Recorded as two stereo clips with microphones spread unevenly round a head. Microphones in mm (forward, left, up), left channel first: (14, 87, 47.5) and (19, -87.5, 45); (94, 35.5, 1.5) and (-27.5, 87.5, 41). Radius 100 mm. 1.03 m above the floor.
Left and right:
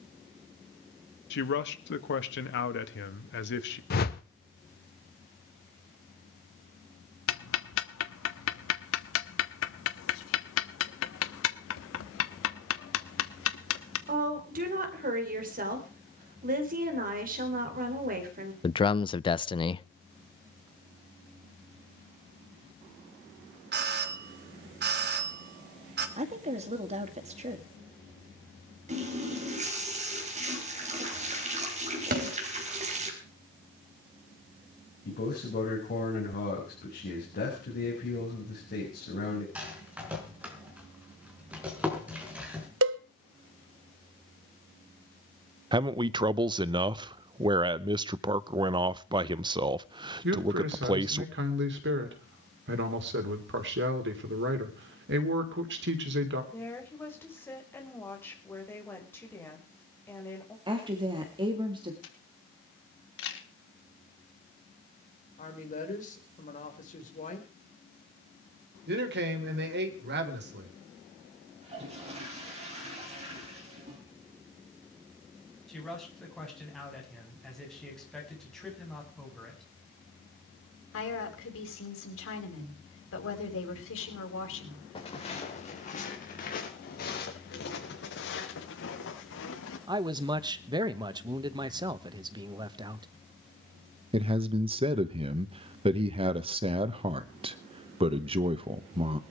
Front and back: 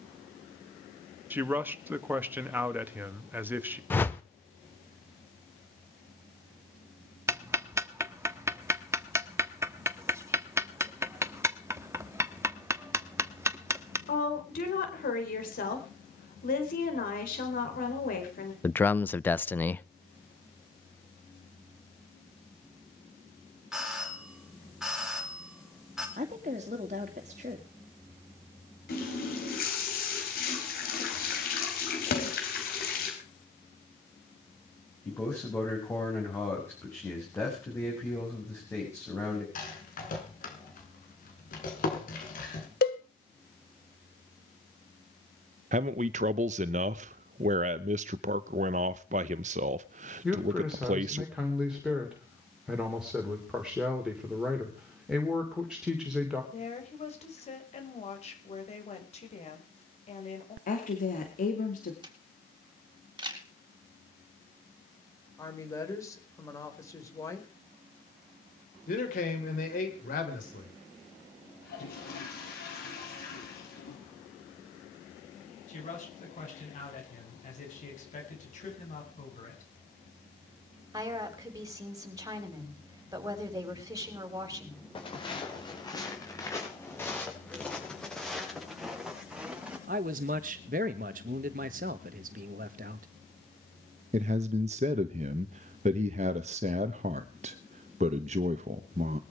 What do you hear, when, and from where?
1.3 s a man speaking: 75° left, 1.7 m
3.9 s a whoosh: 65° left, 1.0 m
7.3 s ticking: 90° left, 1.2 m
14.1 s a woman speaking: 45° right, 4.5 m
18.6 s a man speaking: 35° left, 0.7 m
23.7 s a doorbell: 110° right, 1.8 m
26.2 s a woman speaking: 145° right, 2 m
28.9 s a running tap: 35° right, 5 m
32.1 s a snare drum: 50° right, 4.5 m
35.0 s a man speaking: 50° left, 6.5 m
39.5 s a rattle: 5° right, 5.5 m
42.8 s a cowbell: 75° right, 1.0 m
45.7 s a man speaking: 150° right, 0.7 m
50.2 s a man speaking: 115° right, 3 m
56.5 s a woman speaking: 15° left, 6 m
60.7 s a woman speaking: 25° right, 3 m
62.0 s a camera shutter: 100° left, 3.5 m
65.4 s a woman speaking: 45° left, 5 m
68.9 s a man speaking: 60° right, 3.5 m
71.6 s a toilet flushing: 30° right, 7.5 m
75.7 s a man speaking: 5° left, 8 m
80.9 s a woman speaking: 90° left, 5.5 m
85.0 s footsteps: 30° left, 5.5 m; by 89.8 s 80° left, 7 m
89.9 s a man speaking: 155° right, 1.1 m
94.1 s a man speaking: 145° right, 1.2 m